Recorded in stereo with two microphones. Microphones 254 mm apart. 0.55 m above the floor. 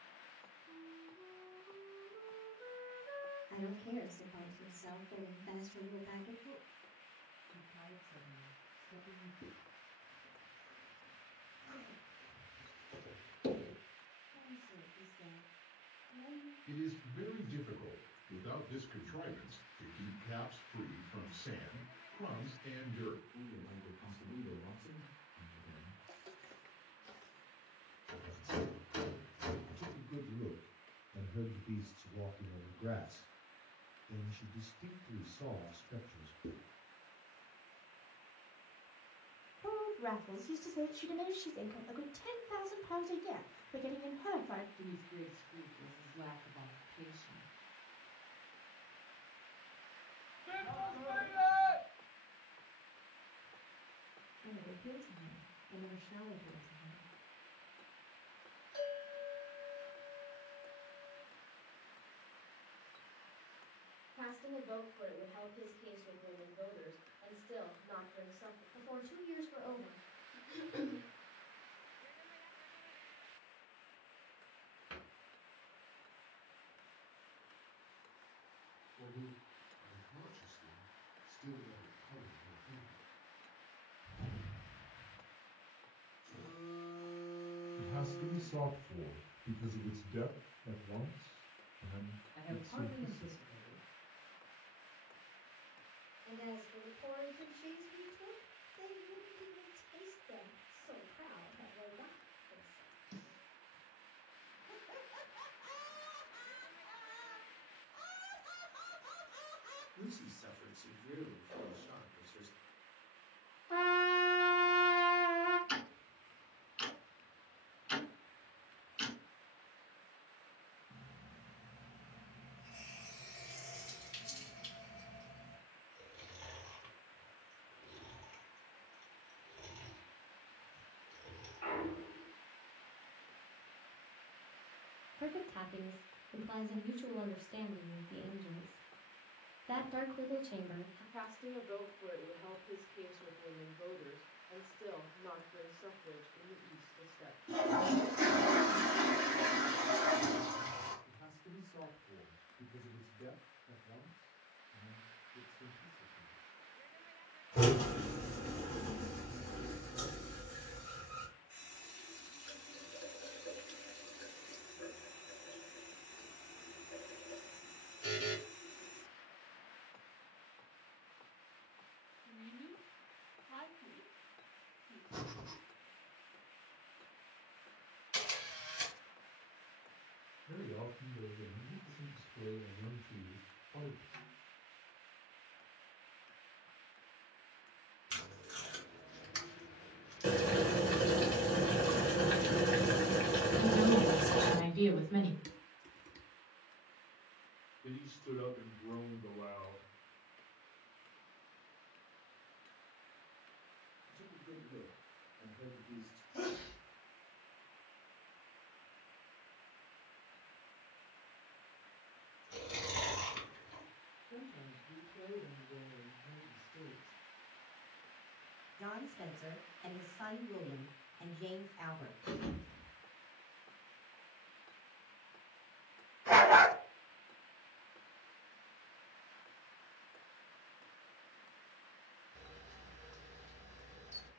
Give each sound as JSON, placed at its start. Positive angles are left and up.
{"t": 0.7, "sound": "a flute", "side_deg": -10, "distance_m": 1.2}
{"t": 3.5, "sound": "a woman speaking", "side_deg": 50, "distance_m": 1.1}
{"t": 6.4, "sound": "a woman speaking", "side_deg": 45, "distance_m": 1.6}
{"t": 9.4, "sound": "a zipper", "side_deg": 60, "distance_m": 1.4}
{"t": 14.3, "sound": "a woman speaking", "side_deg": 35, "distance_m": 1.5}
{"t": 16.7, "sound": "a man speaking", "side_deg": 50, "distance_m": 1.5}
{"t": 23.3, "sound": "a man speaking", "side_deg": 35, "distance_m": 1.4}
{"t": 26.0, "sound": "footsteps", "side_deg": -30, "distance_m": 0.6}
{"t": 28.1, "sound": "a rattle", "side_deg": -25, "distance_m": 1.6}
{"t": 29.7, "sound": "a man speaking", "side_deg": -30, "distance_m": 2.0}
{"t": 36.4, "sound": "a zipper", "side_deg": 60, "distance_m": 0.8}
{"t": 39.6, "sound": "a woman speaking", "side_deg": 15, "distance_m": 0.7}
{"t": 44.8, "sound": "a woman speaking", "side_deg": -20, "distance_m": 0.9}
{"t": 50.5, "sound": "a shout", "side_deg": 0, "distance_m": 0.8}
{"t": 54.4, "sound": "a woman speaking", "side_deg": 45, "distance_m": 1.4}
{"t": 58.7, "sound": "a bell", "side_deg": -40, "distance_m": 1.4}
{"t": 64.2, "sound": "a woman speaking", "side_deg": -20, "distance_m": 1.6}
{"t": 68.7, "sound": "a woman speaking", "side_deg": 30, "distance_m": 1.0}
{"t": 70.5, "sound": "throat clearing", "side_deg": 10, "distance_m": 1.3}
{"t": 74.9, "sound": "a cupboard door", "side_deg": -70, "distance_m": 0.7}
{"t": 79.0, "sound": "a man speaking", "side_deg": 30, "distance_m": 1.4}
{"t": 84.0, "sound": "a whoosh", "side_deg": 35, "distance_m": 2.0}
{"t": 86.2, "sound": "a phone buzzing", "side_deg": 35, "distance_m": 1.6}
{"t": 87.8, "sound": "a man speaking", "side_deg": -30, "distance_m": 1.9}
{"t": 92.3, "sound": "a man speaking", "side_deg": 30, "distance_m": 1.3}
{"t": 96.2, "sound": "a woman speaking", "side_deg": -35, "distance_m": 1.5}
{"t": 103.1, "sound": "a snare drum", "side_deg": -40, "distance_m": 1.6}
{"t": 104.7, "sound": "laughter", "side_deg": 15, "distance_m": 0.9}
{"t": 110.0, "sound": "a man speaking", "side_deg": -45, "distance_m": 0.8}
{"t": 111.5, "sound": "an explosion", "side_deg": -25, "distance_m": 1.4}
{"t": 113.7, "sound": "a trumpet", "side_deg": 20, "distance_m": 0.9}
{"t": 115.7, "sound": "ticking", "side_deg": 5, "distance_m": 0.8}
{"t": 120.9, "sound": "a running tap", "side_deg": 60, "distance_m": 1.4}
{"t": 126.0, "sound": "chewing", "side_deg": -10, "distance_m": 1.3}
{"t": 131.6, "sound": "a clunk", "side_deg": 30, "distance_m": 1.1}
{"t": 135.2, "sound": "a woman speaking", "side_deg": -20, "distance_m": 0.7}
{"t": 141.1, "sound": "a woman speaking", "side_deg": -5, "distance_m": 0.7}
{"t": 147.5, "sound": "a toilet flushing", "side_deg": -15, "distance_m": 1.3}
{"t": 151.1, "sound": "a man speaking", "side_deg": 35, "distance_m": 1.6}
{"t": 157.6, "sound": "a drill", "side_deg": 40, "distance_m": 1.8}
{"t": 161.5, "sound": "a running tap", "side_deg": 65, "distance_m": 0.9}
{"t": 168.0, "sound": "a buzzer", "side_deg": 60, "distance_m": 0.9}
{"t": 172.2, "sound": "a woman speaking", "side_deg": 20, "distance_m": 0.7}
{"t": 175.1, "sound": "breathing", "side_deg": -15, "distance_m": 0.6}
{"t": 178.1, "sound": "a camera shutter", "side_deg": -70, "distance_m": 1.1}
{"t": 180.5, "sound": "a man speaking", "side_deg": 45, "distance_m": 1.5}
{"t": 184.1, "sound": "a snare drum", "side_deg": -45, "distance_m": 0.7}
{"t": 188.1, "sound": "tape being pulled", "side_deg": -60, "distance_m": 0.9}
{"t": 190.2, "sound": "boiling", "side_deg": -70, "distance_m": 0.9}
{"t": 193.6, "sound": "a woman speaking", "side_deg": 35, "distance_m": 1.9}
{"t": 195.4, "sound": "dishes clattering", "side_deg": -30, "distance_m": 0.5}
{"t": 197.8, "sound": "a man speaking", "side_deg": 30, "distance_m": 1.5}
{"t": 204.1, "sound": "a man speaking", "side_deg": -40, "distance_m": 0.9}
{"t": 206.3, "sound": "a sneeze", "side_deg": 40, "distance_m": 1.6}
{"t": 212.5, "sound": "chewing", "side_deg": 45, "distance_m": 1.6}
{"t": 214.3, "sound": "a woman speaking", "side_deg": 45, "distance_m": 1.4}
{"t": 218.8, "sound": "a woman speaking", "side_deg": 0, "distance_m": 1.4}
{"t": 222.3, "sound": "a thud", "side_deg": 60, "distance_m": 0.7}
{"t": 226.3, "sound": "a dog barking", "side_deg": -10, "distance_m": 0.5}
{"t": 232.3, "sound": "a camera shutter", "side_deg": -30, "distance_m": 0.6}